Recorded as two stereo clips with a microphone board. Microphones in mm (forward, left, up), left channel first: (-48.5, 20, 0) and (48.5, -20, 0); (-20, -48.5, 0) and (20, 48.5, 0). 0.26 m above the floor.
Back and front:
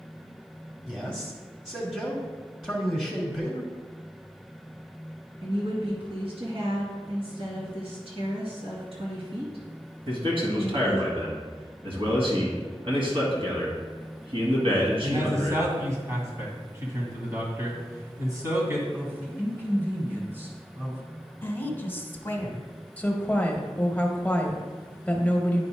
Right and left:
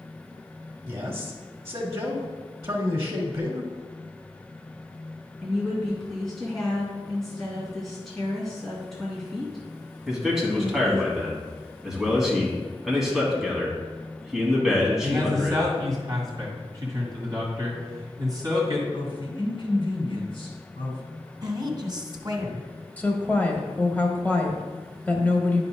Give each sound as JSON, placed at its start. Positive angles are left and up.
{"t": 0.9, "sound": "a man speaking", "azimuth_deg": 55, "distance_m": 1.0}
{"t": 5.4, "sound": "a woman speaking", "azimuth_deg": -25, "distance_m": 2.0}
{"t": 10.1, "sound": "a man speaking", "azimuth_deg": -15, "distance_m": 1.9}
{"t": 15.0, "sound": "a man speaking", "azimuth_deg": 30, "distance_m": 1.8}
{"t": 18.9, "sound": "a woman speaking", "azimuth_deg": -90, "distance_m": 2.5}
{"t": 21.4, "sound": "a woman speaking", "azimuth_deg": 95, "distance_m": 1.2}
{"t": 23.0, "sound": "a woman speaking", "azimuth_deg": -155, "distance_m": 0.9}